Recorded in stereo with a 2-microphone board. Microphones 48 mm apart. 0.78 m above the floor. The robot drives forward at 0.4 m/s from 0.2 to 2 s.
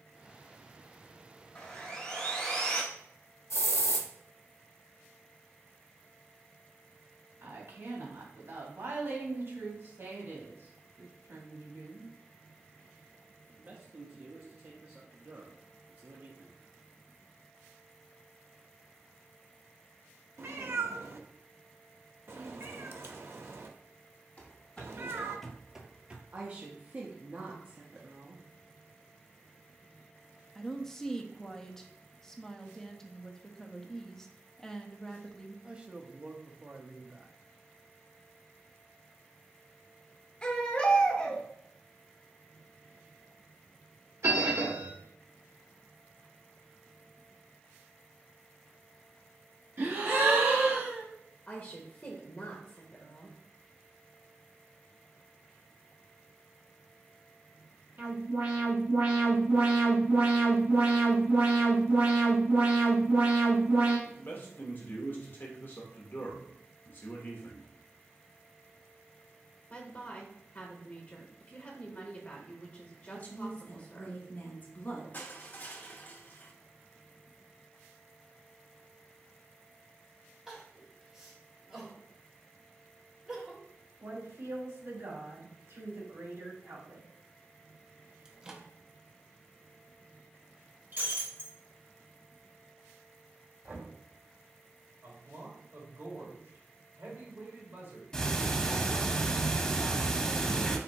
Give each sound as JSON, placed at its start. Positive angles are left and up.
{"t": 1.6, "sound": "sawing", "side_deg": 20, "distance_m": 1.1}
{"t": 3.5, "sound": "a hiss", "side_deg": 70, "distance_m": 0.9}
{"t": 7.4, "sound": "a woman speaking", "side_deg": -60, "distance_m": 1.7}
{"t": 13.5, "sound": "a man speaking", "side_deg": -45, "distance_m": 0.7}
{"t": 20.4, "sound": "a cat meowing", "side_deg": -55, "distance_m": 0.6}
{"t": 24.4, "sound": "running footsteps", "side_deg": 30, "distance_m": 1.5}
{"t": 26.3, "sound": "a woman speaking", "side_deg": -35, "distance_m": 0.7}
{"t": 30.6, "sound": "a woman speaking", "side_deg": 10, "distance_m": 0.6}
{"t": 35.6, "sound": "a man speaking", "side_deg": -20, "distance_m": 0.6}
{"t": 40.4, "sound": "a baby crying", "side_deg": 20, "distance_m": 1.2}
{"t": 44.2, "sound": "a bell", "side_deg": -75, "distance_m": 1.3}
{"t": 49.8, "sound": "a gasp", "side_deg": -45, "distance_m": 1.0}
{"t": 51.5, "sound": "a woman speaking", "side_deg": 30, "distance_m": 0.7}
{"t": 58.0, "sound": "an alarm", "side_deg": -40, "distance_m": 1.3}
{"t": 64.1, "sound": "a man speaking", "side_deg": 45, "distance_m": 0.9}
{"t": 69.7, "sound": "a woman speaking", "side_deg": 35, "distance_m": 0.8}
{"t": 73.1, "sound": "a woman speaking", "side_deg": 40, "distance_m": 1.3}
{"t": 75.1, "sound": "crushing", "side_deg": 35, "distance_m": 0.8}
{"t": 80.5, "sound": "crying", "side_deg": -15, "distance_m": 1.7}
{"t": 84.0, "sound": "a woman speaking", "side_deg": -75, "distance_m": 2.0}
{"t": 88.2, "sound": "a microwave", "side_deg": -15, "distance_m": 0.5}
{"t": 90.9, "sound": "breaking glass", "side_deg": -45, "distance_m": 1.0}
{"t": 93.6, "sound": "knocking", "side_deg": -40, "distance_m": 2.0}
{"t": 95.0, "sound": "a man speaking", "side_deg": -55, "distance_m": 2.5}
{"t": 98.1, "sound": "ticking", "side_deg": 15, "distance_m": 0.6}